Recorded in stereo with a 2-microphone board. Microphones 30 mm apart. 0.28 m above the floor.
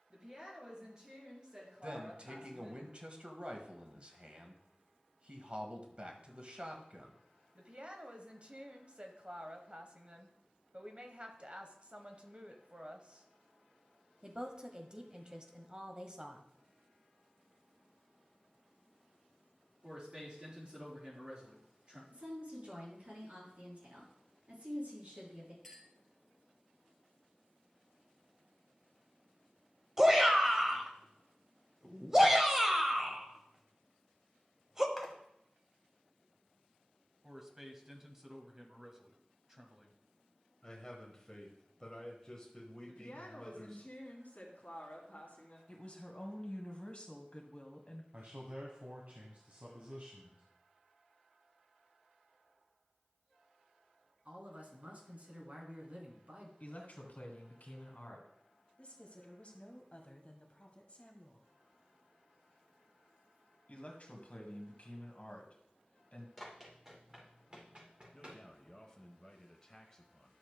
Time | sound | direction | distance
0.1 | a woman speaking | 25° right (ahead or behind) | 3.5 m
1.8 | a man speaking | 35° right (ahead or behind) | 1.4 m
7.5 | a woman speaking | 35° right (ahead or behind) | 1.1 m
14.2 | a woman speaking | 25° right (ahead or behind) | 1.2 m
19.8 | a man speaking | 30° right (ahead or behind) | 5 m
22.1 | a woman speaking | 50° right (ahead or behind) | 4.5 m
25.6 | a clink | 10° right (ahead or behind) | 4 m
30.0 | a shout | 15° right (ahead or behind) | 1.3 m
35.0 | a splash | centre (ahead or behind) | 1.9 m
37.2 | a man speaking | 15° right (ahead or behind) | 1.5 m
40.6 | a man speaking | 20° left (ahead or behind) | 1.3 m
42.9 | a woman speaking | 55° left (ahead or behind) | 2.5 m
45.7 | a woman speaking | 35° left (ahead or behind) | 1.9 m
48.1 | a man speaking | 50° right (ahead or behind) | 1.5 m
54.2 | a man speaking | 50° right (ahead or behind) | 2.5 m
56.6 | a man speaking | 55° left (ahead or behind) | 2.0 m
58.8 | a woman speaking | 40° left (ahead or behind) | 1.4 m
63.7 | a man speaking | 45° left (ahead or behind) | 1.9 m
66.4 | running footsteps | 5° right (ahead or behind) | 5 m
68.1 | a man speaking | 20° left (ahead or behind) | 1.1 m